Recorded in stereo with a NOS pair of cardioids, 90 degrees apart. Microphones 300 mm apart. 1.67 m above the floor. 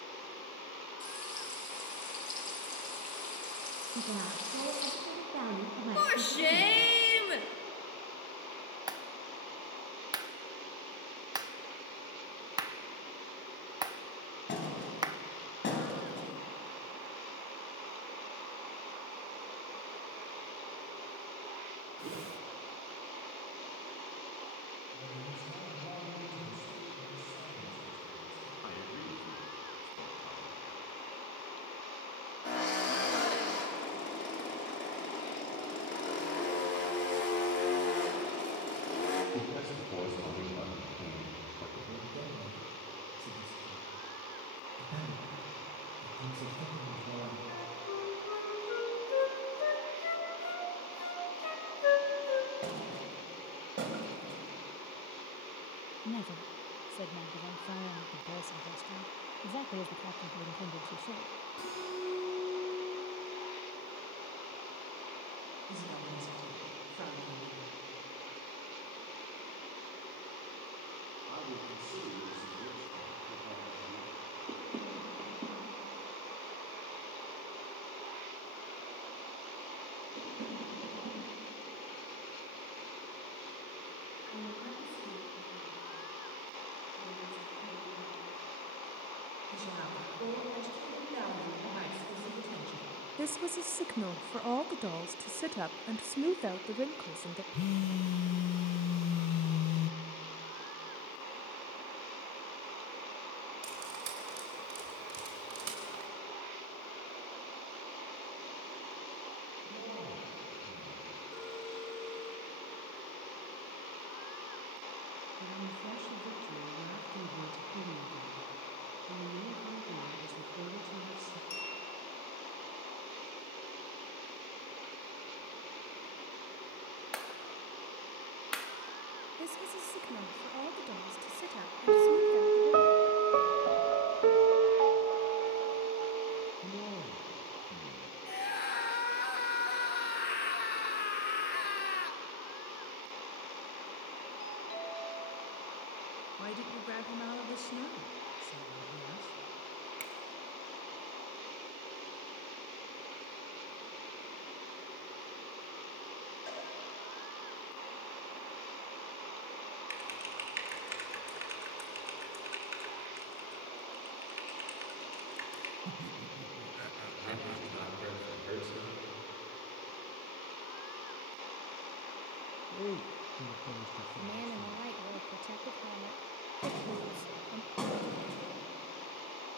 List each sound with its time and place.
1.0 s frying: 25° left, 8 m
4.0 s a woman speaking: 50° right, 1.9 m
6.0 s a shout: 35° left, 2 m
8.9 s a clap: 15° right, 1.2 m
14.5 s a thud: 40° left, 4 m
22.0 s a whoosh: 45° right, 1.3 m
24.9 s a man speaking: 20° left, 8 m
28.6 s a man speaking: 70° left, 3 m
32.5 s a drill: 35° left, 4 m
39.3 s a man speaking: 25° left, 4.5 m
41.8 s a man speaking: 50° right, 3 m
47.5 s a flute: 65° left, 2.5 m
52.6 s a thud: 45° right, 3.5 m
56.0 s a woman speaking: 20° left, 0.6 m
61.6 s a guitar: 45° left, 8.5 m
65.7 s a woman speaking: 70° right, 3 m
71.3 s a man speaking: 40° right, 3 m
74.5 s knocking: 25° right, 3.5 m
80.2 s knocking: 55° right, 8.5 m
84.2 s a woman speaking: 45° left, 6.5 m
89.5 s a woman speaking: 50° right, 7.5 m
93.2 s a woman speaking: 5° right, 0.5 m
97.5 s a phone buzzing: 60° left, 0.8 m
103.6 s cutlery clinking: 70° right, 4 m
109.7 s a man speaking: 65° right, 8 m
111.3 s a phone ringing: 10° left, 3 m
115.4 s a woman speaking: 60° right, 1.7 m
121.5 s a clink: 35° left, 4 m
127.1 s a clap: straight ahead, 2.5 m
129.4 s a woman speaking: 35° right, 1.4 m
131.9 s a piano: 55° right, 0.9 m
136.6 s a man speaking: 10° left, 1.6 m
138.3 s a scream: 35° left, 1.9 m
144.4 s a doorbell: 40° left, 3 m
146.4 s a woman speaking: 50° left, 1.2 m
150.0 s a finger snap: 25° right, 1.7 m
156.5 s a cowbell: 45° left, 9 m
159.9 s typing on a keyboard: 10° right, 3 m
165.8 s laughter: 50° right, 1.4 m
167.2 s a man speaking: 35° right, 7 m
172.7 s a man speaking: 20° left, 0.9 m
174.2 s a woman speaking: 30° right, 0.6 m
176.6 s a thud: 5° left, 7.5 m